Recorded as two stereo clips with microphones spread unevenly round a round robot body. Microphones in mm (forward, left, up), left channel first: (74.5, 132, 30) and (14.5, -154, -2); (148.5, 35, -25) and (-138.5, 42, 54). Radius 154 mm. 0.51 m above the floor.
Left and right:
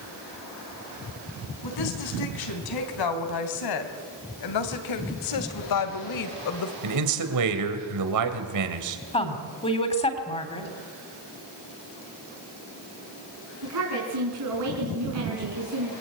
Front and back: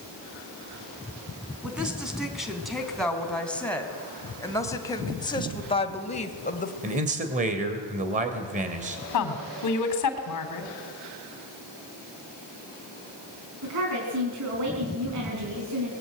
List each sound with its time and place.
1.6 s a woman speaking: 90° left, 4 m; by 6.7 s 55° left, 2 m
6.8 s a man speaking: 110° right, 3 m
9.1 s a woman speaking: 5° left, 3.5 m
13.6 s a woman speaking: 140° right, 4.5 m